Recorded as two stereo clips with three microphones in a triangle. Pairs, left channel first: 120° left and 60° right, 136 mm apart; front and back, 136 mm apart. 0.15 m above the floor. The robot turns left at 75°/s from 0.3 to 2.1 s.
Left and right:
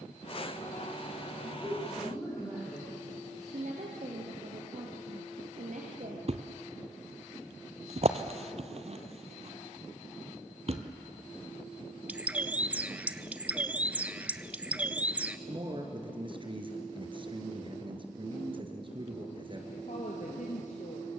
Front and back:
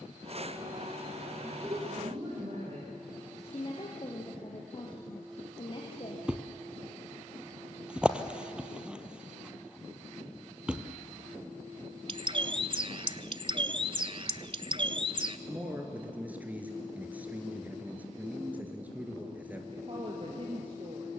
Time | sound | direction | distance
1.4 | a man speaking | 95° right | 9 m
3.5 | a woman speaking | 50° right | 2.5 m
6.3 | a thud | 95° right | 1.2 m
12.1 | a bird | 135° right | 0.6 m
15.5 | a man speaking | 105° right | 3 m
19.7 | a woman speaking | 140° left | 3 m